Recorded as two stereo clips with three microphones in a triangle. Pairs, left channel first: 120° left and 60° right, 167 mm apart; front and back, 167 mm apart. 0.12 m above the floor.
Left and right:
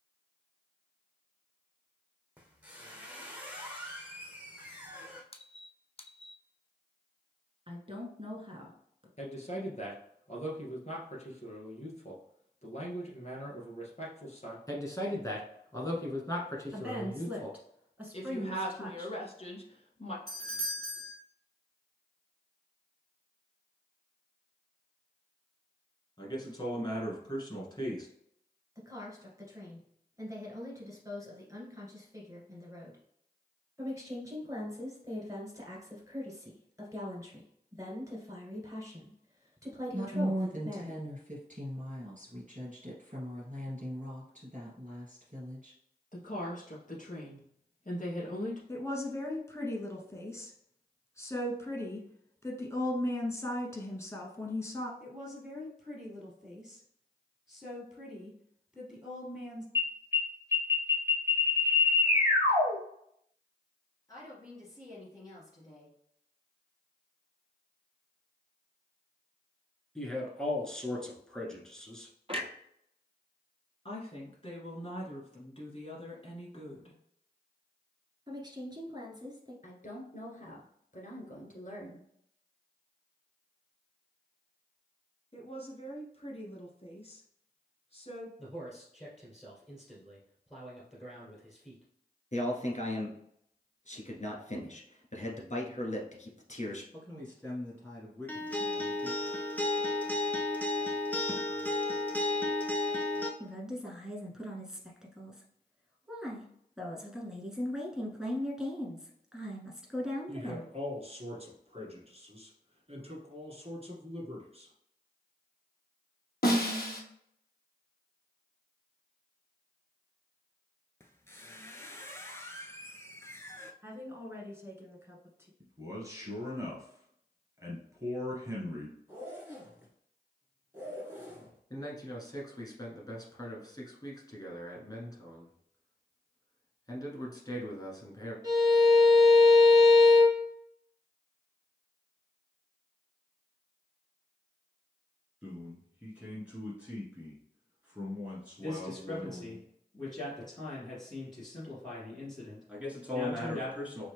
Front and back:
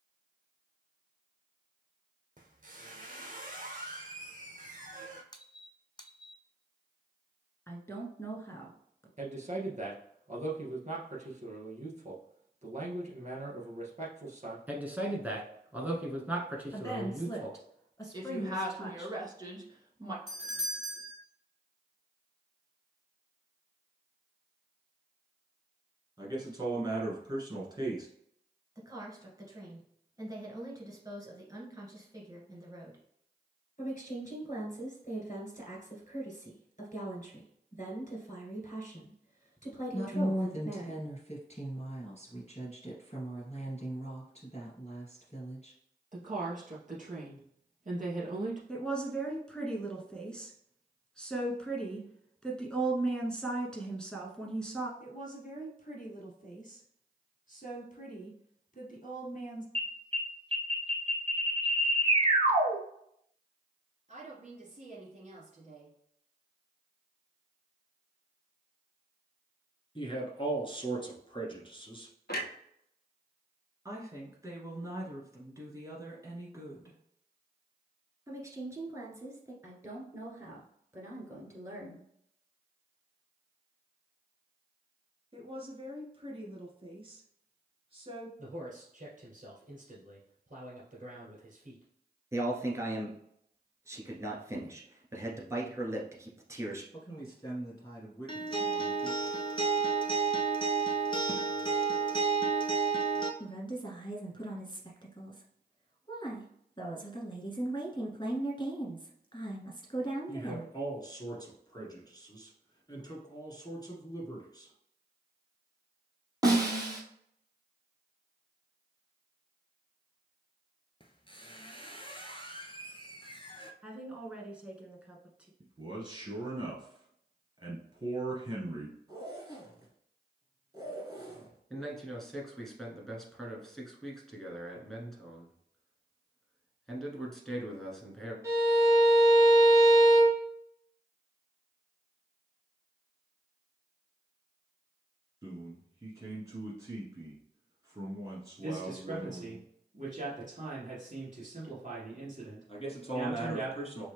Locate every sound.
2.4 s a squeak: 140° right, 1.4 m
5.3 s a squeak: 65° left, 0.7 m
7.7 s a woman speaking: 60° right, 1.4 m
9.2 s a man speaking: 155° left, 1.7 m
14.7 s a man speaking: 120° left, 1.1 m
16.7 s a woman speaking: 5° left, 1.1 m
18.1 s a woman speaking: 130° left, 1.4 m
20.3 s a doorbell: 150° left, 1.7 m
26.2 s a man speaking: 150° left, 1.6 m
28.8 s a woman speaking: 120° right, 1.9 m
33.8 s a woman speaking: 5° left, 2 m
39.9 s a woman speaking: 40° right, 1.9 m
46.1 s a woman speaking: 150° left, 2.5 m
48.7 s a woman speaking: 75° left, 1.1 m
55.0 s a woman speaking: 20° left, 1.9 m
59.8 s an alarm: 130° right, 1.6 m
64.1 s a woman speaking: 175° left, 2 m
70.0 s a man speaking: 35° left, 1.3 m
72.3 s a clunk: 5° right, 0.8 m
73.8 s a woman speaking: 125° left, 1.5 m
78.3 s a woman speaking: 115° right, 1.4 m
79.6 s a woman speaking: 115° left, 2 m
85.3 s a woman speaking: 145° left, 1.5 m
88.4 s a man speaking: 160° right, 1.9 m
92.3 s a man speaking: 115° left, 1.4 m
96.9 s a man speaking: 45° left, 1.3 m
98.3 s a guitar: 45° left, 0.7 m
103.4 s a woman speaking: 25° left, 1.4 m
110.3 s a man speaking: 50° right, 1.6 m
116.4 s a snare drum: 115° left, 1.6 m
121.0 s a squeak: 50° left, 0.6 m
123.8 s a woman speaking: 105° right, 1.1 m
125.6 s a man speaking: 125° right, 1.9 m
129.1 s a zipper: 130° right, 1.9 m
131.7 s a man speaking: 85° left, 1.4 m
138.4 s a violin: 115° right, 1.7 m
145.4 s a man speaking: 130° right, 1.3 m
148.6 s a man speaking: 175° left, 2.5 m
152.7 s a man speaking: 15° left, 1.6 m